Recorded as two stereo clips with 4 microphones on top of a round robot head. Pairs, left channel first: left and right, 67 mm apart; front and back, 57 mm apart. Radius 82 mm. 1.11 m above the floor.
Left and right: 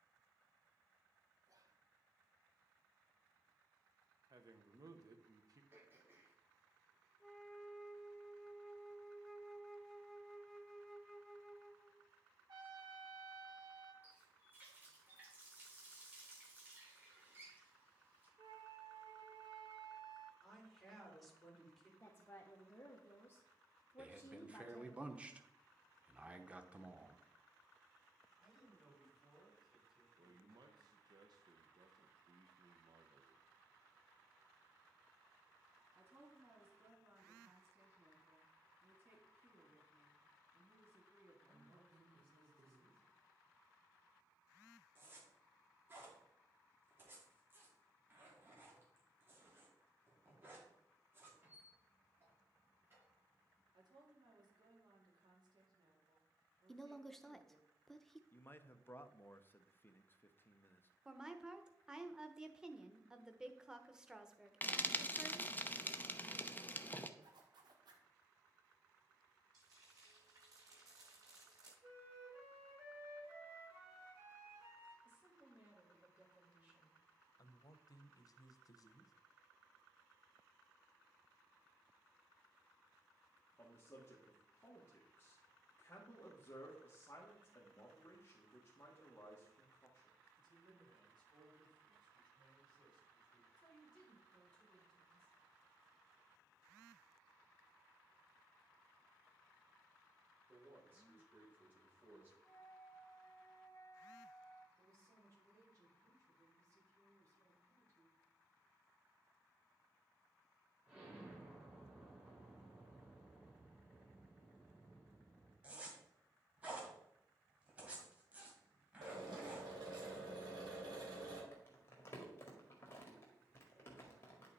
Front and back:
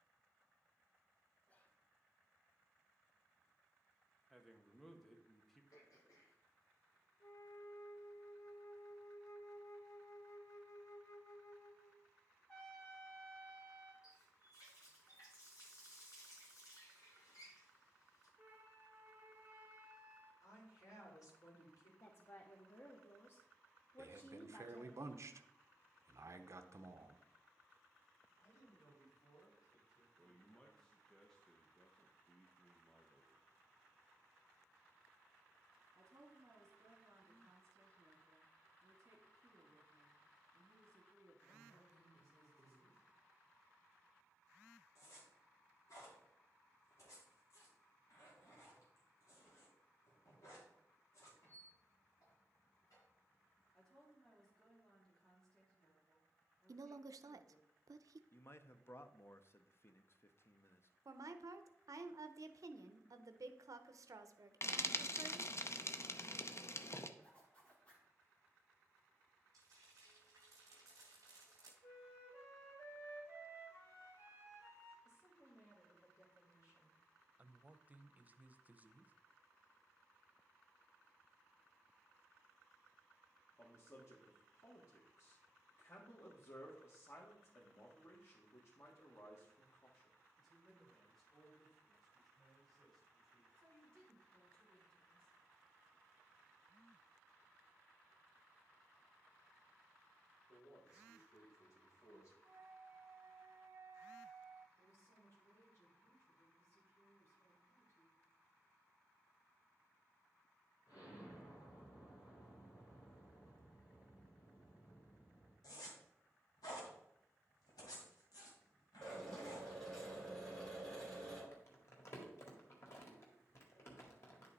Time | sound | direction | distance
1.5 | whispering | 65° right | 1.2 m
4.3 | a man speaking | 85° right | 1.1 m
5.7 | throat clearing | 30° right | 1.7 m
7.2 | a flute | 5° left | 0.7 m
12.5 | a trumpet | 75° right | 2 m
14.0 | a running tap | 25° right | 3 m
18.4 | a flute | 110° right | 0.7 m
20.4 | a woman speaking | straight ahead | 3.5 m
22.0 | a woman speaking | 35° left | 1.2 m
24.0 | a man speaking | 160° right | 0.8 m
28.4 | a man speaking | 5° right | 4.5 m
30.2 | a man speaking | 80° right | 0.8 m
36.0 | a woman speaking | 145° right | 2.5 m
41.5 | a man speaking | 45° right | 4.5 m
45.0 | a zipper | 30° right | 3 m
51.4 | a squeak | 30° right | 3.5 m
53.7 | a woman speaking | 80° right | 2.5 m
56.7 | a woman speaking | 175° left | 0.5 m
58.3 | a man speaking | 35° left | 0.7 m
61.0 | a woman speaking | 170° right | 0.8 m
64.6 | frying | 30° left | 0.7 m
67.2 | a zipper | 75° right | 1.3 m
69.5 | frying | 135° right | 2 m
71.8 | a flute | 35° right | 4.5 m
75.0 | a woman speaking | 30° right | 5 m
77.4 | a man speaking | 120° left | 0.7 m
83.6 | a man speaking | 35° left | 1.6 m
90.4 | a man speaking | 90° right | 3.5 m
93.6 | a woman speaking | 70° right | 5 m
100.5 | a man speaking | 25° right | 3.5 m
102.4 | a flute | 150° left | 0.7 m
104.8 | a woman speaking | 50° right | 4.5 m
110.9 | an explosion | 20° right | 5 m
115.6 | a zipper | 20° right | 2.0 m
119.0 | a drill | 80° right | 3.5 m
121.5 | crumpling | 35° left | 1.7 m